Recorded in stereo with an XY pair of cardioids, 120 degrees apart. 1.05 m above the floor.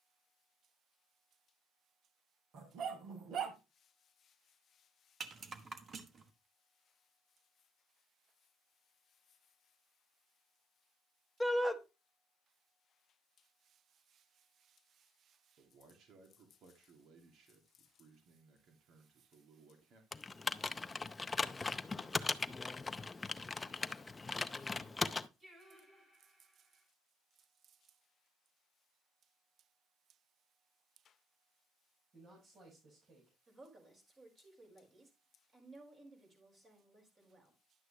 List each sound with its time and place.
2.5 s a dog barking: 60° right, 3 m
5.2 s a rattle: 35° right, 1.2 m
11.4 s a shout: 10° left, 1.4 m
15.6 s a man speaking: 60° right, 2.5 m
20.1 s typing on a keyboard: 20° left, 0.6 m
25.4 s singing: 25° right, 5 m
32.1 s a man speaking: 45° right, 5.5 m
33.5 s a woman speaking: 30° right, 5 m